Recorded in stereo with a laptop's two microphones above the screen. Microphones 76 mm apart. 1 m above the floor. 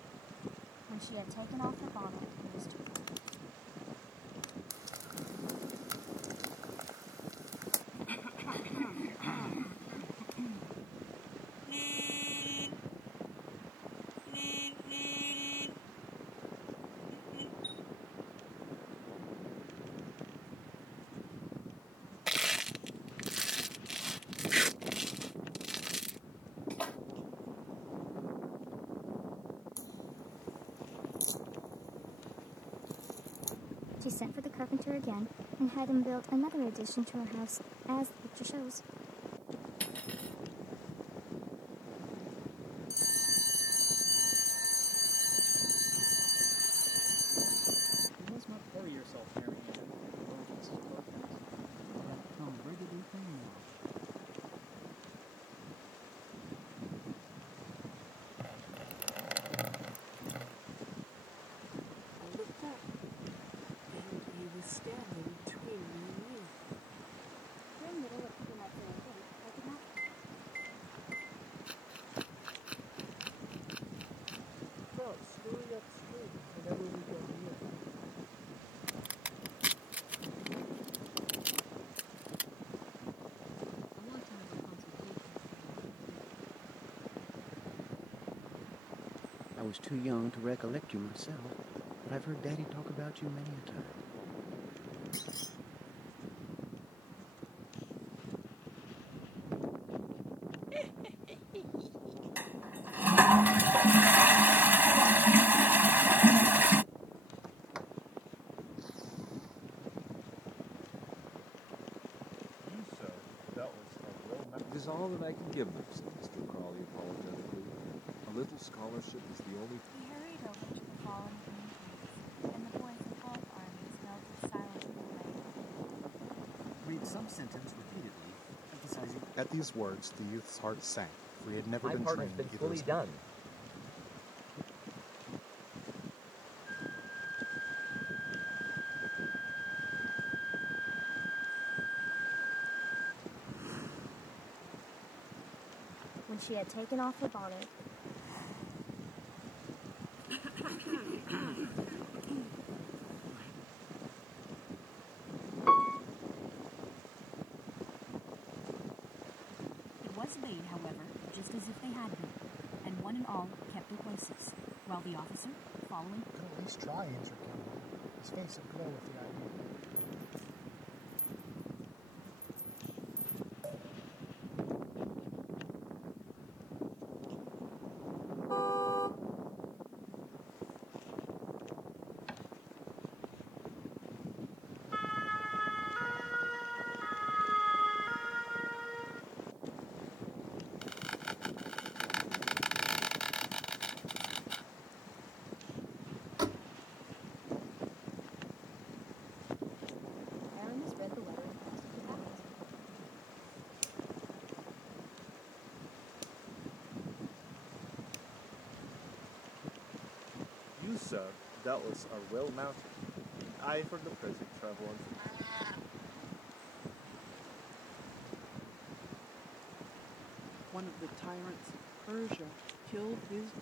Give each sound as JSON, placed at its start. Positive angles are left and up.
{"t": 0.9, "sound": "a woman speaking", "side_deg": -50}
{"t": 2.9, "sound": "tapping", "side_deg": 80}
{"t": 4.7, "sound": "frying", "side_deg": -50}
{"t": 7.9, "sound": "throat clearing", "side_deg": 25}
{"t": 11.7, "sound": "a car horn", "side_deg": 30}
{"t": 17.6, "sound": "a chime", "side_deg": -70}
{"t": 22.3, "sound": "crushing", "side_deg": -5}
{"t": 26.7, "sound": "a splash", "side_deg": 20}
{"t": 29.8, "sound": "a crack", "side_deg": 50}
{"t": 34.0, "sound": "a woman speaking", "side_deg": -40}
{"t": 39.8, "sound": "cutlery clinking", "side_deg": 20}
{"t": 42.9, "sound": "a bell", "side_deg": -55}
{"t": 48.2, "sound": "a man speaking", "side_deg": -55}
{"t": 52.0, "sound": "a woman speaking", "side_deg": -55}
{"t": 58.4, "sound": "dripping", "side_deg": -20}
{"t": 62.2, "sound": "a woman speaking", "side_deg": -30}
{"t": 67.8, "sound": "a woman speaking", "side_deg": 25}
{"t": 70.0, "sound": "a microwave", "side_deg": -15}
{"t": 71.7, "sound": "crumpling", "side_deg": -15}
{"t": 75.0, "sound": "a woman speaking", "side_deg": -40}
{"t": 78.9, "sound": "a crack", "side_deg": -20}
{"t": 84.0, "sound": "a woman speaking", "side_deg": 60}
{"t": 89.6, "sound": "a man speaking", "side_deg": -10}
{"t": 95.1, "sound": "a clunk", "side_deg": 60}
{"t": 100.7, "sound": "laughter", "side_deg": -5}
{"t": 102.4, "sound": "a toilet flushing", "side_deg": -25}
{"t": 107.4, "sound": "a sliding door", "side_deg": -10}
{"t": 112.6, "sound": "a man speaking", "side_deg": 0}
{"t": 114.7, "sound": "a man speaking", "side_deg": 50}
{"t": 119.9, "sound": "a woman speaking", "side_deg": 20}
{"t": 126.8, "sound": "a man speaking", "side_deg": 45}
{"t": 129.4, "sound": "a man speaking", "side_deg": 55}
{"t": 131.8, "sound": "a man speaking", "side_deg": -25}
{"t": 136.7, "sound": "a flute", "side_deg": 10}
{"t": 143.2, "sound": "a whoosh", "side_deg": -35}
{"t": 146.3, "sound": "a woman speaking", "side_deg": 45}
{"t": 147.9, "sound": "a whoosh", "side_deg": 35}
{"t": 150.2, "sound": "throat clearing", "side_deg": -25}
{"t": 155.7, "sound": "a piano", "side_deg": 5}
{"t": 160.0, "sound": "a woman speaking", "side_deg": 30}
{"t": 166.3, "sound": "a man speaking", "side_deg": -50}
{"t": 170.0, "sound": "a rattle", "side_deg": -35}
{"t": 173.6, "sound": "a pop", "side_deg": -55}
{"t": 178.5, "sound": "a car horn", "side_deg": 45}
{"t": 182.3, "sound": "a cupboard door", "side_deg": 10}
{"t": 184.9, "sound": "a siren", "side_deg": 5}
{"t": 190.8, "sound": "a squeak", "side_deg": 10}
{"t": 196.4, "sound": "a door slam", "side_deg": -65}
{"t": 200.6, "sound": "a woman speaking", "side_deg": -55}
{"t": 203.8, "sound": "a finger snap", "side_deg": -70}
{"t": 210.8, "sound": "a man speaking", "side_deg": -45}
{"t": 215.2, "sound": "a cat meowing", "side_deg": -75}
{"t": 220.7, "sound": "a woman speaking", "side_deg": -10}